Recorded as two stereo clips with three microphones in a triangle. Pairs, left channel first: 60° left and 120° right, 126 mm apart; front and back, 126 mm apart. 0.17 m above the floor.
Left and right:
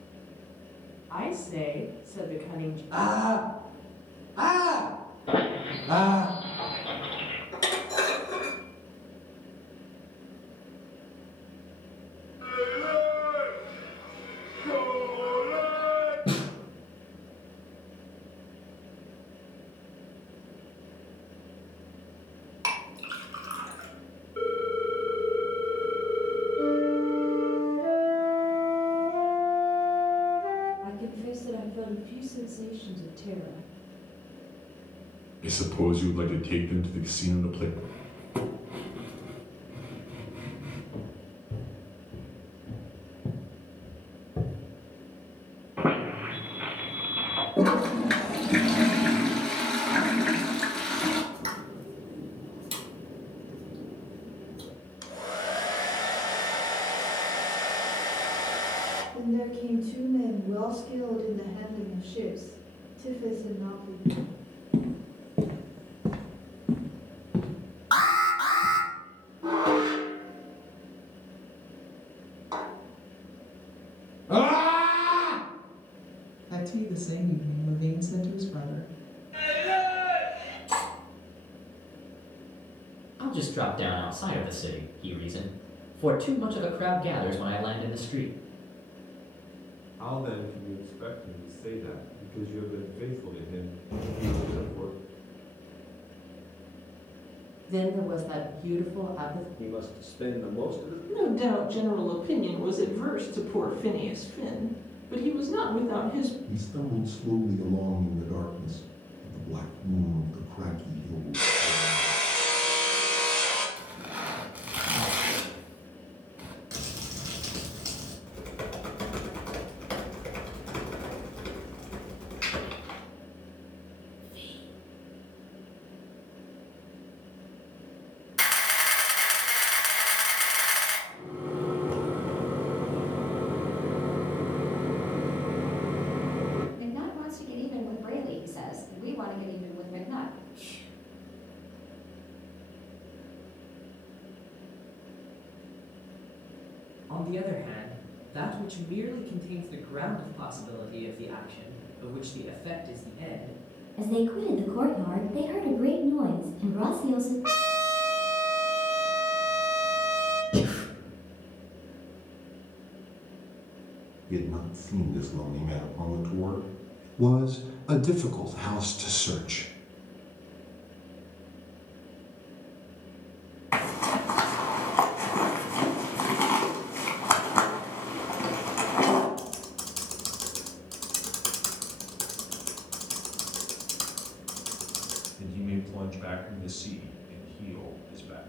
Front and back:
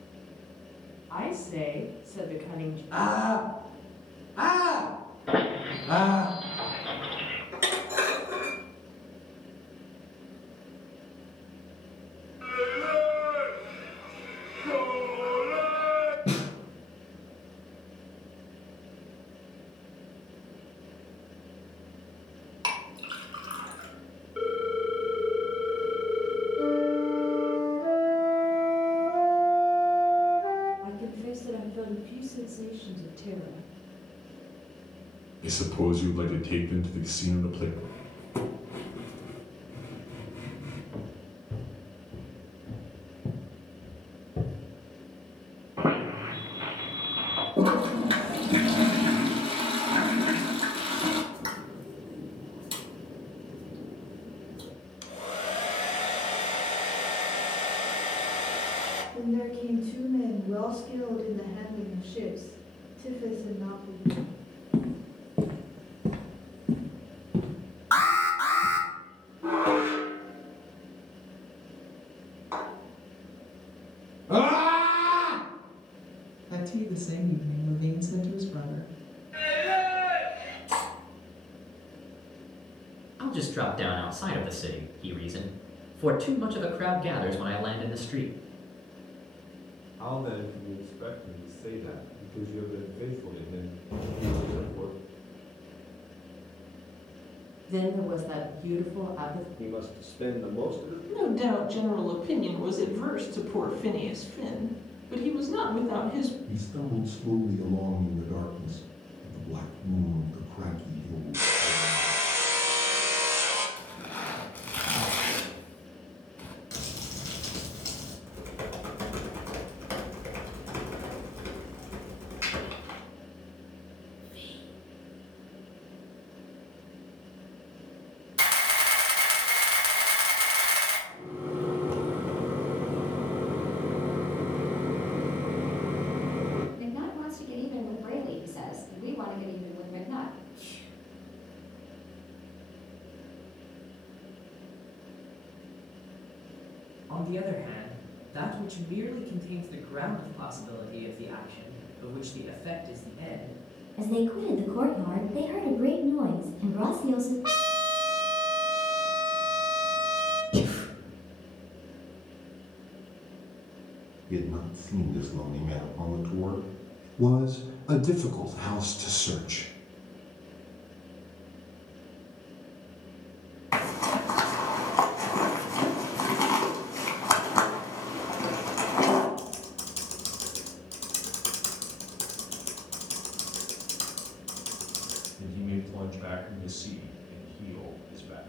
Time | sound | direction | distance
1.1 | a woman speaking | 15° left | 1.1 m
2.9 | a scream | 75° right | 1.8 m
5.3 | a squeak | 90° left | 1.3 m
7.5 | dishes clattering | 115° left | 1.6 m
12.4 | singing | 90° left | 0.6 m
16.3 | a snare drum | 20° left | 0.8 m
22.6 | a clink | 165° right | 0.9 m
24.4 | a ringtone | 100° left | 0.5 m
26.6 | a flute | 50° left | 1.2 m
30.8 | a woman speaking | 115° right | 1.4 m
35.4 | a man speaking | 5° right | 1.4 m
37.8 | cutlery clinking | 55° right | 0.7 m
40.9 | footsteps | 100° left | 1.2 m
45.8 | a squeak | straight behind | 0.5 m
47.6 | a toilet flushing | 145° left | 0.8 m
51.3 | a pop | 145° right | 0.9 m
55.0 | a hair dryer | 5° left | 0.6 m
59.1 | a woman speaking | 80° right | 1.8 m
64.0 | footsteps | 90° right | 1.1 m
67.9 | an alarm | 60° left | 1.1 m
69.4 | dishes clattering | 125° right | 0.8 m
74.3 | a scream | 125° left | 2.0 m
76.5 | a woman speaking | 30° left | 1.3 m
79.3 | singing | 75° left | 1.2 m
80.7 | cutlery clinking | 20° left | 1.7 m
83.2 | a man speaking | 85° left | 1.6 m
90.0 | a man speaking | straight ahead | 1.7 m
93.9 | a cupboard door | 40° left | 1.5 m
97.7 | a woman speaking | 150° right | 1.1 m
99.6 | a man speaking | 25° left | 2.0 m
101.1 | a woman speaking | 90° left | 1.6 m
106.5 | a man speaking | 160° right | 1.8 m
111.3 | hammering | 135° left | 1.1 m
113.8 | tearing paper | 60° right | 0.7 m
116.7 | crumpling | 60° right | 2 m
118.3 | typing on a keyboard | 130° left | 1.1 m
124.2 | whispering | 80° right | 1.9 m
128.4 | a camera shutter | 150° left | 0.7 m
131.1 | a microwave | 150° right | 0.8 m
136.8 | a woman speaking | 25° left | 1.9 m
140.6 | whispering | 35° right | 2.0 m
147.1 | a man speaking | 140° right | 2 m
154.0 | a woman speaking | 165° right | 1.3 m
157.4 | a trumpet | 165° right | 0.6 m
160.5 | breathing | 160° left | 1.0 m
164.3 | a man speaking | 135° right | 1.2 m
167.2 | a man speaking | 25° right | 1.3 m
173.7 | a zipper | 15° left | 0.7 m
179.4 | typing on a keyboard | 25° right | 0.7 m
185.4 | a man speaking | 150° left | 1.8 m